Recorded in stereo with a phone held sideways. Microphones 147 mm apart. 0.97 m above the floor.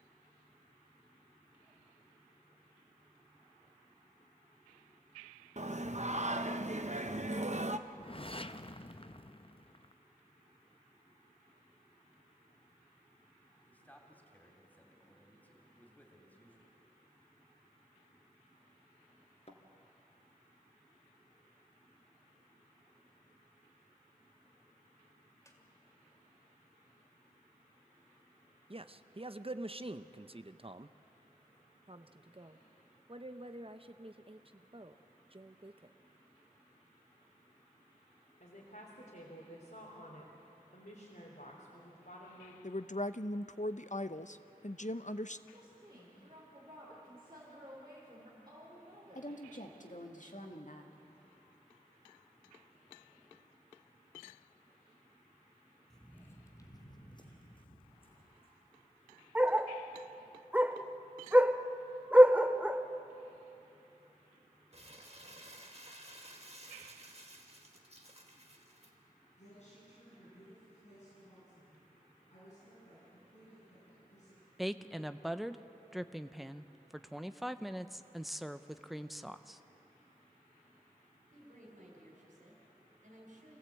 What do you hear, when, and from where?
5.6 s singing: 50° right (ahead or behind), 0.7 m
7.9 s a whoosh: 40° left (ahead or behind), 0.6 m
13.7 s a man speaking: 10° left (ahead or behind), 3 m
19.5 s a thud: 45° left (ahead or behind), 2.0 m
25.4 s a squeak: 20° left (ahead or behind), 1.8 m
28.7 s a man speaking: 40° right (ahead or behind), 0.6 m
31.9 s a woman speaking: 40° right (ahead or behind), 0.7 m
38.4 s a woman speaking: 80° left, 3 m
42.6 s a woman speaking: 55° left (ahead or behind), 0.6 m
45.5 s a woman speaking: 30° right (ahead or behind), 4 m
49.1 s a woman speaking: 60° left (ahead or behind), 1.9 m
55.9 s footsteps: 5° left (ahead or behind), 1.4 m; by 58.5 s 40° left (ahead or behind), 4 m
59.4 s a dog barking: 10° right (ahead or behind), 1.0 m
64.7 s crumpling: 45° right (ahead or behind), 1.8 m
69.4 s a woman speaking: 50° left (ahead or behind), 9.5 m
74.6 s a woman speaking: centre (ahead or behind), 0.6 m
81.3 s a woman speaking: 60° right (ahead or behind), 4.5 m